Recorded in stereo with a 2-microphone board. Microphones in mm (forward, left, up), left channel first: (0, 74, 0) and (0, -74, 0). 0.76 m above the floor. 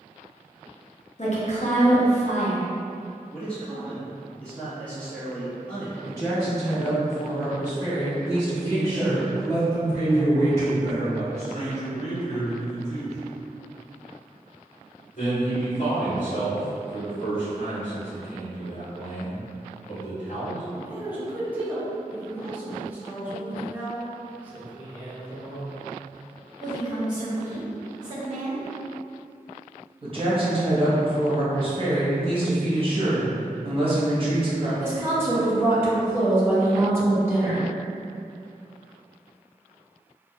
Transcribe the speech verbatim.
like a cloud of fire. What is common is not necessarily uninteresting. Jackson's hand up before Harper's Ferry, at least a few should. Let them pave your way to a better life. Stranger reappeared in confusion. Then he bethought himself for the first time since he came to that land of the talisman. There's a good deal of impossible talisman now, said he and will he come simply, said the man. With Jackson tied up before Harper's Ferry, at least defeat is sure, unless he retreats across. This concert was brought to a close by the announcement of dinner.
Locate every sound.
1.2 s a woman speaking: 50° left (ahead or behind), 0.6 m
3.3 s a man speaking: 10° left (ahead or behind), 1.4 m
6.0 s a woman speaking: 20° left (ahead or behind), 0.9 m
8.7 s a man speaking: 45° right (ahead or behind), 1.5 m
11.3 s a man speaking: 45° left (ahead or behind), 1.5 m
15.1 s a man speaking: 40° left (ahead or behind), 1.0 m
20.7 s a man speaking: 10° right (ahead or behind), 0.7 m
26.6 s a woman speaking: 30° right (ahead or behind), 0.9 m
30.0 s a woman speaking: 35° right (ahead or behind), 0.7 m
34.8 s a woman speaking: 15° right (ahead or behind), 0.8 m